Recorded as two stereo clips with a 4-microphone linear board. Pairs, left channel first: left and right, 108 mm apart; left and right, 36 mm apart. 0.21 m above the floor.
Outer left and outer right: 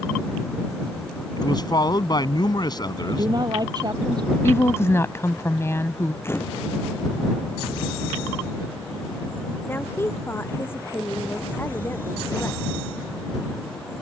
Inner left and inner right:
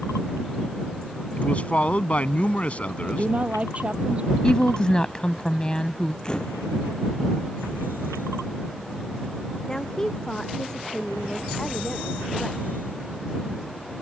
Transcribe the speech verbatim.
It was followed by numerous others. Do you not like Chaplin? Evil does not come from man who... Now he thought his opinion was evidently correct.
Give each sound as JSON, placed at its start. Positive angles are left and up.
{"t": 1.4, "sound": "a man speaking", "side_deg": 40}
{"t": 3.0, "sound": "a woman speaking", "side_deg": -40}
{"t": 4.4, "sound": "a woman speaking", "side_deg": 25}
{"t": 6.2, "sound": "a camera shutter", "side_deg": 20}
{"t": 9.7, "sound": "a woman speaking", "side_deg": 20}